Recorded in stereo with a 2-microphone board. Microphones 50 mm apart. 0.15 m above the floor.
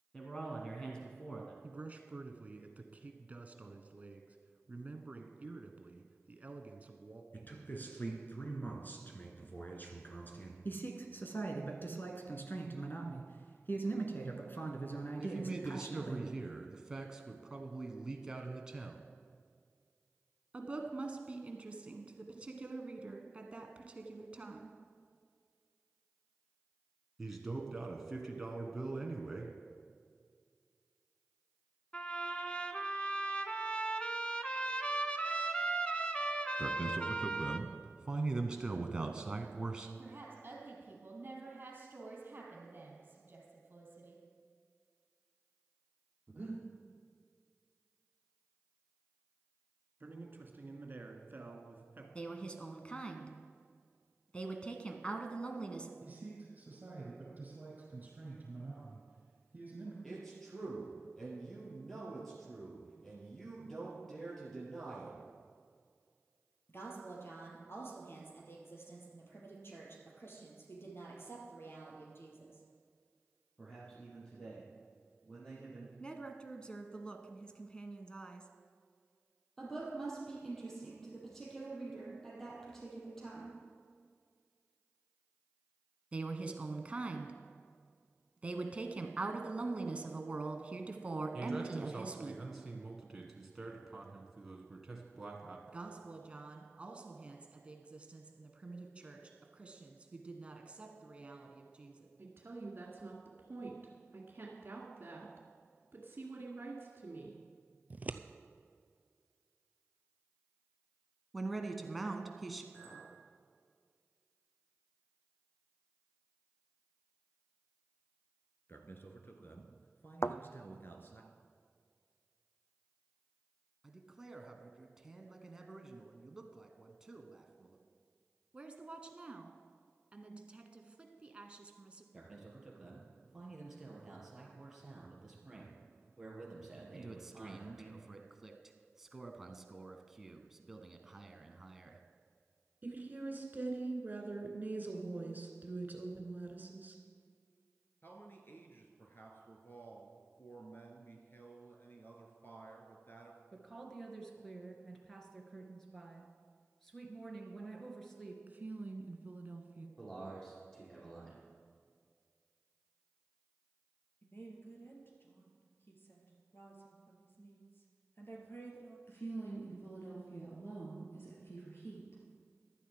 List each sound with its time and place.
0.1 s a man speaking: 20° left (ahead or behind), 1.5 m
1.6 s a man speaking: 30° right (ahead or behind), 1.2 m
7.3 s a man speaking: 40° left (ahead or behind), 2.5 m
10.7 s a man speaking: 45° left (ahead or behind), 1.9 m
15.2 s a man speaking: 15° right (ahead or behind), 1.3 m
20.5 s a woman speaking: 25° right (ahead or behind), 1.4 m
27.2 s a man speaking: 5° right (ahead or behind), 1.4 m
31.9 s a trumpet: 25° left (ahead or behind), 0.8 m
36.6 s a man speaking: 20° right (ahead or behind), 1.0 m
40.0 s a woman speaking: 45° right (ahead or behind), 4 m
46.3 s breathing: 35° right (ahead or behind), 4 m
50.0 s a man speaking: 45° right (ahead or behind), 1.8 m
52.1 s a woman speaking: 20° left (ahead or behind), 1.2 m
56.0 s a man speaking: 35° right (ahead or behind), 6 m
60.0 s a man speaking: 5° left (ahead or behind), 3.5 m
66.7 s a woman speaking: 50° left (ahead or behind), 3.5 m
73.6 s a man speaking: 20° left (ahead or behind), 4 m
76.0 s a woman speaking: 20° left (ahead or behind), 1.1 m
79.6 s a woman speaking: 10° left (ahead or behind), 5.5 m
86.1 s a woman speaking: 25° right (ahead or behind), 1.2 m
91.3 s a man speaking: 5° right (ahead or behind), 1.7 m
95.7 s a woman speaking: 25° right (ahead or behind), 1.6 m
102.2 s a woman speaking: 40° right (ahead or behind), 2 m
107.9 s scissors: 35° right (ahead or behind), 0.7 m
111.3 s a woman speaking: centre (ahead or behind), 1.1 m
112.7 s a clink: 35° left (ahead or behind), 4.5 m
118.7 s a man speaking: 45° left (ahead or behind), 1.8 m
120.2 s a thud: 65° left (ahead or behind), 0.6 m
123.8 s a man speaking: 10° right (ahead or behind), 1.3 m
128.5 s a woman speaking: 25° right (ahead or behind), 1.3 m
132.1 s a man speaking: 10° right (ahead or behind), 3.5 m
136.9 s a man speaking: 10° right (ahead or behind), 1.0 m
142.8 s a woman speaking: 35° right (ahead or behind), 2 m
148.0 s a man speaking: 45° left (ahead or behind), 2.5 m
153.5 s a woman speaking: 10° left (ahead or behind), 2.5 m
158.5 s a woman speaking: 35° right (ahead or behind), 1.5 m
160.0 s a man speaking: 15° left (ahead or behind), 6.5 m
164.2 s a woman speaking: 50° left (ahead or behind), 3 m
169.1 s a woman speaking: 55° left (ahead or behind), 3 m